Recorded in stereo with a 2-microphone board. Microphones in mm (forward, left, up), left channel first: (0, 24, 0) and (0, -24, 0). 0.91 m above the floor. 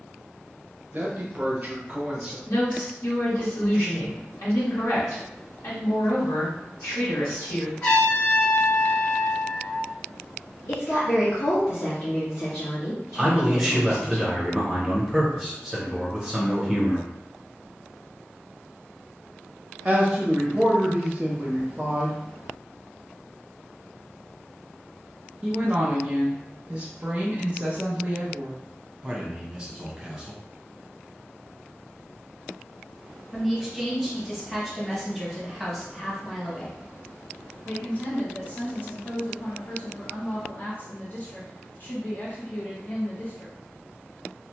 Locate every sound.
0.9 s a man speaking: 40° right (ahead or behind), 0.7 m; by 2.4 s 20° right (ahead or behind), 1.2 m
2.5 s a woman speaking: 65° left (ahead or behind), 1.7 m
7.8 s a trumpet: 40° left (ahead or behind), 0.5 m
10.7 s a woman speaking: 50° left (ahead or behind), 1.1 m
13.2 s a man speaking: 5° right (ahead or behind), 0.9 m
19.9 s a man speaking: 30° right (ahead or behind), 0.7 m
25.4 s a woman speaking: 30° right (ahead or behind), 0.5 m
29.0 s a man speaking: 15° right (ahead or behind), 0.9 m
33.3 s a woman speaking: centre (ahead or behind), 0.9 m
37.6 s a woman speaking: 40° left (ahead or behind), 0.8 m